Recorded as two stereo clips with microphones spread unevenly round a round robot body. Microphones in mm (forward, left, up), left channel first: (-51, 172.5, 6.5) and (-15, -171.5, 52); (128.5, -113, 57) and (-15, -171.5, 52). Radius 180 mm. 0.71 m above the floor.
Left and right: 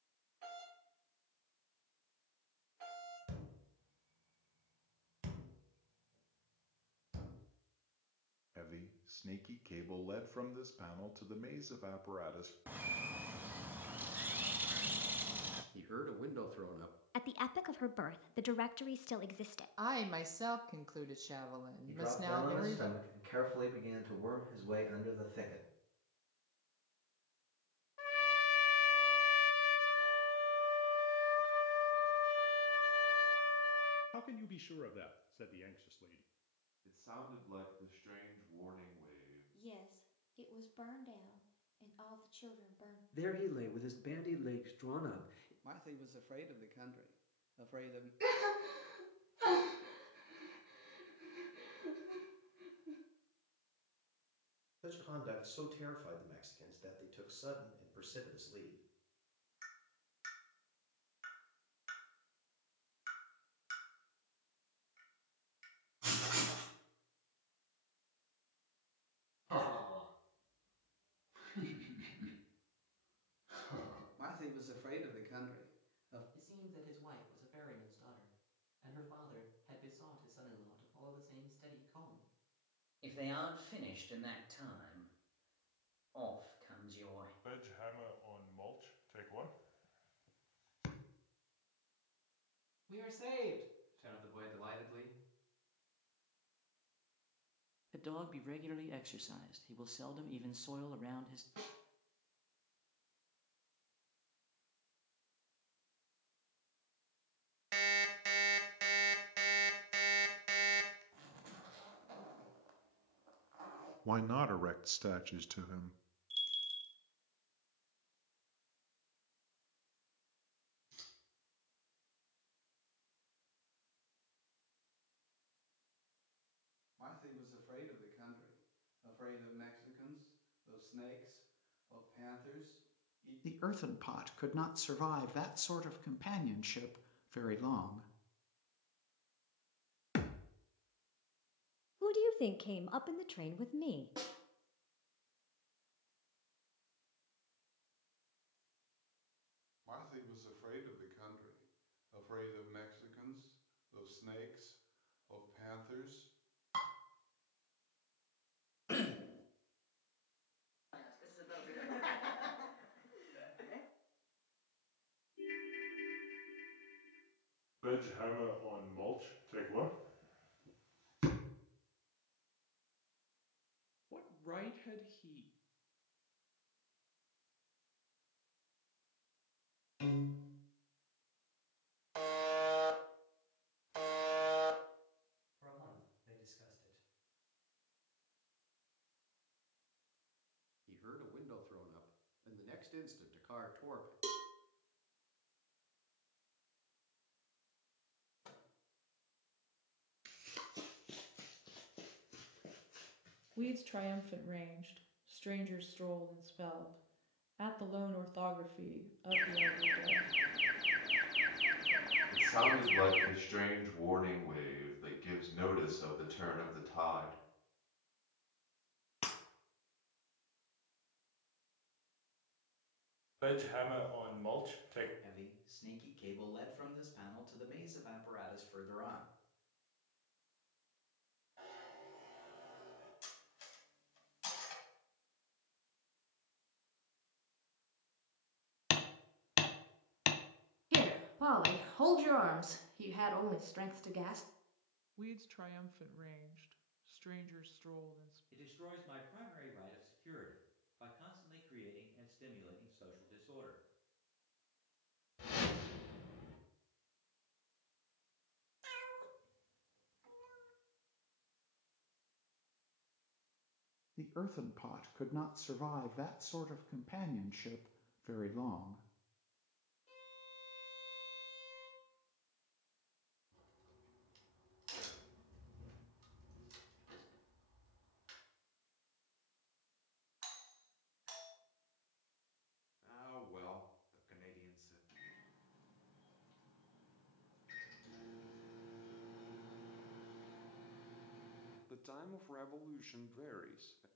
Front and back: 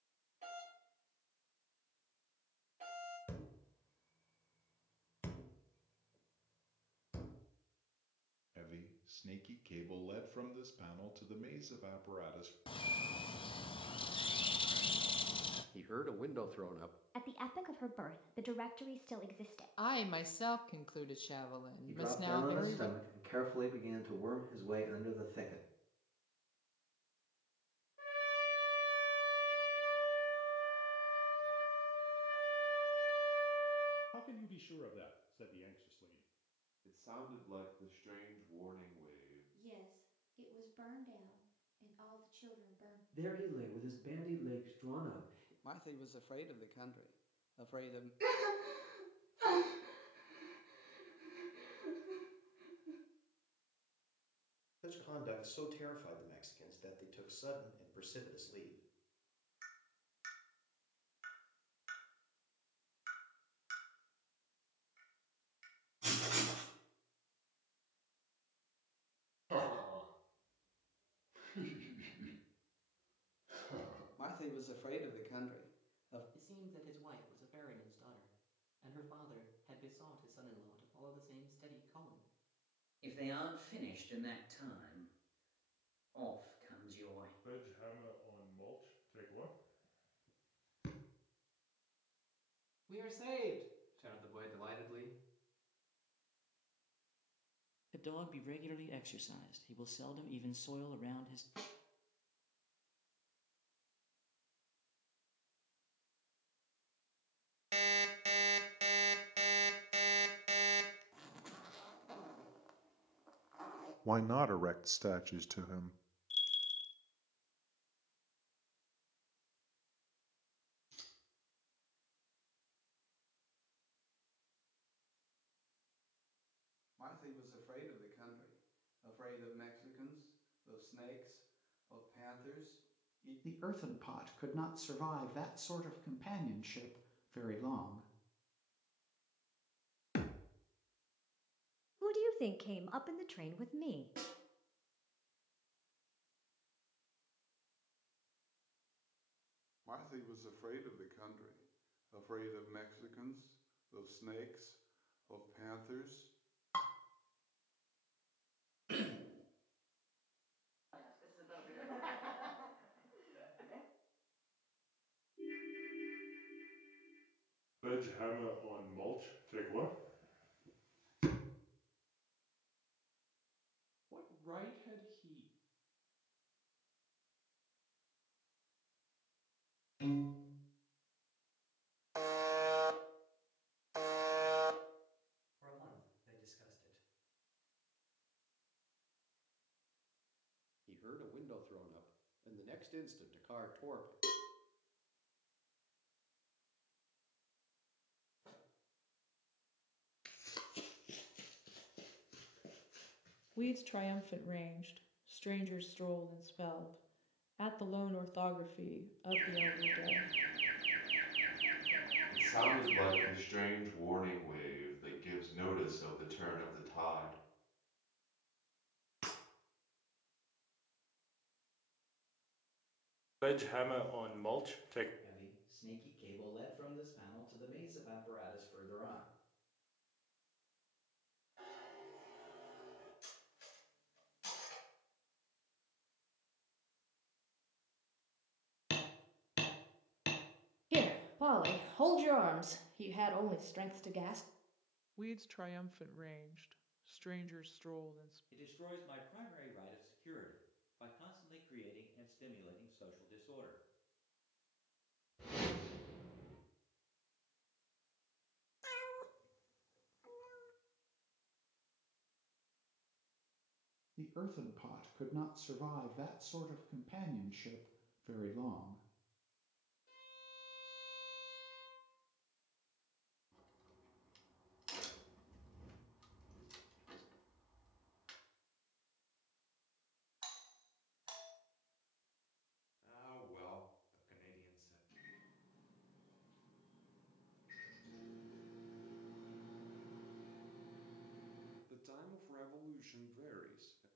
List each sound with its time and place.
0.4 s a doorbell: 120° right, 5.5 m
3.3 s a thud: 55° right, 1.6 m
8.6 s a man speaking: 170° right, 1.1 m
12.7 s a bird: 10° left, 0.5 m
15.7 s a man speaking: 85° right, 1.2 m
17.1 s a woman speaking: 105° left, 0.6 m
19.8 s a woman speaking: straight ahead, 0.7 m
21.9 s a man speaking: 105° right, 5.5 m
28.0 s a trumpet: 75° left, 1.5 m
34.1 s a man speaking: 60° left, 0.5 m
36.9 s a man speaking: 125° right, 1.8 m
39.5 s a woman speaking: 165° left, 1.6 m
43.1 s a man speaking: 155° left, 1.5 m
45.6 s a man speaking: 15° right, 0.8 m
48.2 s a gasp: 145° right, 3 m
54.8 s a man speaking: 10° right, 2.5 m
59.6 s tapping: 150° right, 3 m
66.0 s writing: 115° right, 4.5 m
69.5 s laughter: 125° right, 2.5 m
74.2 s a man speaking: 20° right, 2 m
76.3 s a man speaking: 110° right, 5.5 m
83.0 s a man speaking: 165° right, 3 m
87.5 s hammering: 65° left, 1.0 m
92.9 s a man speaking: 100° right, 5 m
97.9 s a man speaking: 10° left, 0.9 m
101.6 s a snare drum: 65° right, 3 m
107.7 s an alarm clock: 110° right, 1.5 m
111.1 s a zipper: 70° right, 1.7 m
114.0 s a man speaking: 100° right, 0.5 m
116.3 s a bell: 10° right, 0.7 m
120.9 s scissors: 110° right, 5 m
127.0 s a man speaking: 80° right, 4 m
133.4 s a woman speaking: 110° left, 0.9 m
140.2 s a thud: 30° left, 0.6 m
142.0 s a woman speaking: 115° left, 0.5 m
144.2 s a snare drum: 165° right, 2 m
149.9 s a man speaking: 85° right, 2 m
156.7 s dishes clattering: 55° right, 3 m
158.9 s throat clearing: straight behind, 1.2 m
160.9 s laughter: 125° left, 0.7 m
165.4 s a ringtone: 95° left, 1.8 m
167.8 s hammering: 130° right, 4 m
174.1 s a woman speaking: 145° left, 1.2 m
180.0 s a piano: 50° left, 2.5 m
182.2 s a buzzer: 85° right, 0.9 m
185.6 s a man speaking: 145° right, 6 m
190.9 s a man speaking: 120° right, 1.5 m
194.2 s a cowbell: 10° right, 0.9 m
198.4 s a microwave: 120° left, 1.8 m
200.2 s running footsteps: 55° right, 0.9 m; by 204.3 s 30° left, 4 m
203.6 s a woman speaking: 10° right, 1.1 m
209.3 s an alarm: straight behind, 0.9 m
212.3 s a man speaking: 40° left, 4 m
219.2 s breaking glass: 170° left, 1.5 m
223.4 s hammering: 70° right, 1.6 m
225.2 s a man speaking: 90° left, 2.5 m
231.6 s a zipper: 150° right, 5 m
233.2 s cutlery clinking: 55° left, 3 m
238.9 s hammering: 60° left, 0.9 m
240.9 s a woman speaking: 130° right, 1.4 m
245.2 s a woman speaking: 75° right, 0.7 m
248.5 s a man speaking: 10° right, 1.7 m
255.4 s a whoosh: 110° left, 2.5 m
258.8 s a cat meowing: 50° right, 1.0 m
264.2 s a woman speaking: 170° left, 0.8 m
270.1 s a violin: 30° left, 3 m
273.5 s a crack: 75° right, 3.5 m
280.4 s a doorbell: 120° right, 2 m
283.0 s a man speaking: 40° left, 2 m
285.1 s a microwave: 65° left, 3 m
291.9 s a man speaking: straight behind, 1.1 m